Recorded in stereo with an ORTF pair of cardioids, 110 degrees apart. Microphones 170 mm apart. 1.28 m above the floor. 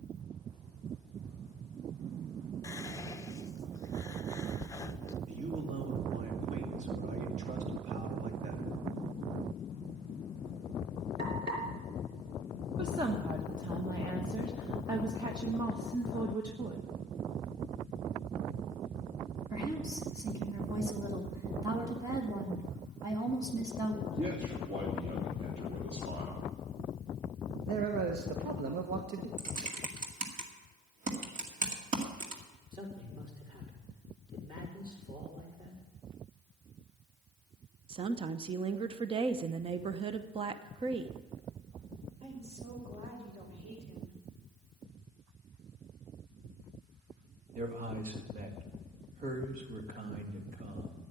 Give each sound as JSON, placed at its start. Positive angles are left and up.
{"t": 2.6, "sound": "whispering", "azimuth_deg": 20, "distance_m": 0.7}
{"t": 5.3, "sound": "a man speaking", "azimuth_deg": -45, "distance_m": 2.0}
{"t": 11.2, "sound": "frying", "azimuth_deg": -35, "distance_m": 5.5}
{"t": 12.8, "sound": "a woman speaking", "azimuth_deg": -25, "distance_m": 1.2}
{"t": 19.5, "sound": "a woman speaking", "azimuth_deg": -20, "distance_m": 2.0}
{"t": 24.1, "sound": "a man speaking", "azimuth_deg": -40, "distance_m": 3.0}
{"t": 27.7, "sound": "a man speaking", "azimuth_deg": -65, "distance_m": 1.3}
{"t": 29.4, "sound": "typing on a keyboard", "azimuth_deg": -50, "distance_m": 2.0}
{"t": 32.7, "sound": "a man speaking", "azimuth_deg": -30, "distance_m": 5.0}
{"t": 37.9, "sound": "a woman speaking", "azimuth_deg": -35, "distance_m": 0.8}
{"t": 42.2, "sound": "a woman speaking", "azimuth_deg": -40, "distance_m": 5.0}
{"t": 47.5, "sound": "a man speaking", "azimuth_deg": -60, "distance_m": 2.5}